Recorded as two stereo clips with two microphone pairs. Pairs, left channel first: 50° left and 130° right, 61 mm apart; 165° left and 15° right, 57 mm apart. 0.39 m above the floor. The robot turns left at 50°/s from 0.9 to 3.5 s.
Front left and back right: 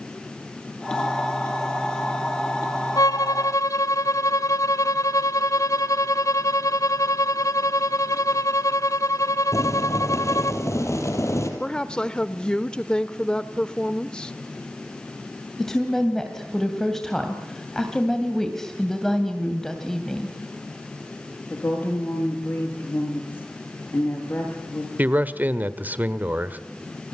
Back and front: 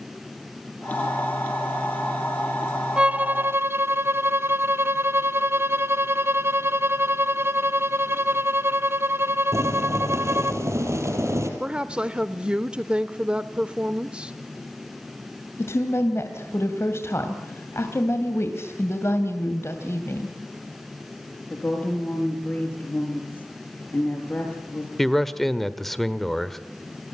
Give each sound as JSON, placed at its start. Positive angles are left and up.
{"t": 3.0, "sound": "a violin", "azimuth_deg": 55, "distance_m": 0.9}
{"t": 9.5, "sound": "boiling", "azimuth_deg": 15, "distance_m": 4.5}
{"t": 11.6, "sound": "a woman speaking", "azimuth_deg": 10, "distance_m": 0.8}
{"t": 15.6, "sound": "a woman speaking", "azimuth_deg": 135, "distance_m": 2.5}
{"t": 21.5, "sound": "a woman speaking", "azimuth_deg": 105, "distance_m": 7.0}
{"t": 25.0, "sound": "a man speaking", "azimuth_deg": -115, "distance_m": 1.3}